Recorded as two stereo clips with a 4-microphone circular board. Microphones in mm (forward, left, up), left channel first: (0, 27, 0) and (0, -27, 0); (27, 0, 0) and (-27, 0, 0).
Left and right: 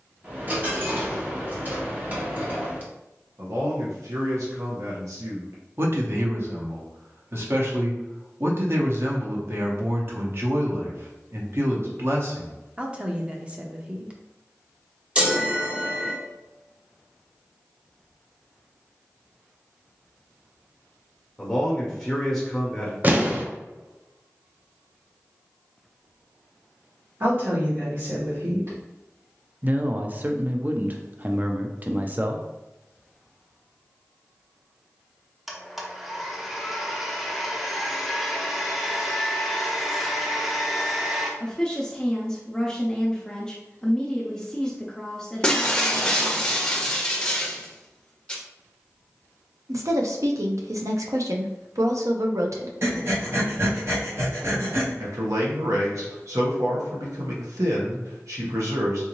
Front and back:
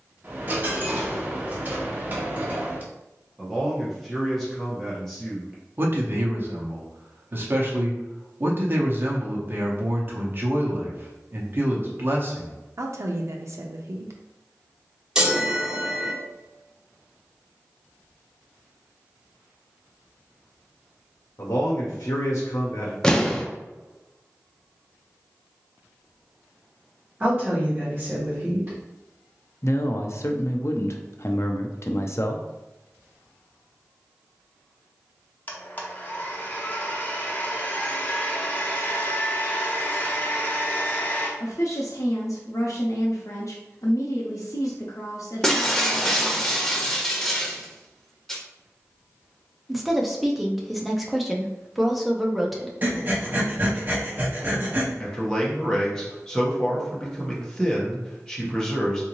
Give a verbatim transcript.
A long and furious combat ensued. What do they resemble? Especially, what do they resemble if they are born to enjoy life and feel its blessing? "I'll tell you then," he said with heat. A long and furious combat. "I'll tell you then," he said with heat. "No, I certainly wouldn't," I murmured to myself. Officious hands, Russian and French, immediately seized the cross that Instead of speaking to his next question, Borlsover wilted. After laying her eggs so far from becoming thin, she preserves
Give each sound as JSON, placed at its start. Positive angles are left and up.
{"t": 0.2, "sound": "a dropped coin", "azimuth_deg": -135, "distance_m": 1.0}
{"t": 3.4, "sound": "a man speaking", "azimuth_deg": -85, "distance_m": 0.9}
{"t": 5.8, "sound": "a man speaking", "azimuth_deg": -130, "distance_m": 1.0}
{"t": 12.8, "sound": "a woman speaking", "azimuth_deg": -155, "distance_m": 0.7}
{"t": 15.2, "sound": "a chime", "azimuth_deg": -120, "distance_m": 1.2}
{"t": 21.4, "sound": "a man speaking", "azimuth_deg": 5, "distance_m": 0.9}
{"t": 23.0, "sound": "an explosion", "azimuth_deg": -65, "distance_m": 0.5}
{"t": 27.2, "sound": "a woman speaking", "azimuth_deg": -110, "distance_m": 1.6}
{"t": 29.6, "sound": "a man speaking", "azimuth_deg": -35, "distance_m": 0.5}
{"t": 35.5, "sound": "a blender", "azimuth_deg": -5, "distance_m": 0.6}
{"t": 41.4, "sound": "a woman speaking", "azimuth_deg": 15, "distance_m": 0.6}
{"t": 45.4, "sound": "breaking glass", "azimuth_deg": 55, "distance_m": 0.7}
{"t": 49.7, "sound": "a woman speaking", "azimuth_deg": -90, "distance_m": 0.6}
{"t": 52.8, "sound": "breathing", "azimuth_deg": -125, "distance_m": 0.7}
{"t": 55.0, "sound": "a man speaking", "azimuth_deg": -75, "distance_m": 1.1}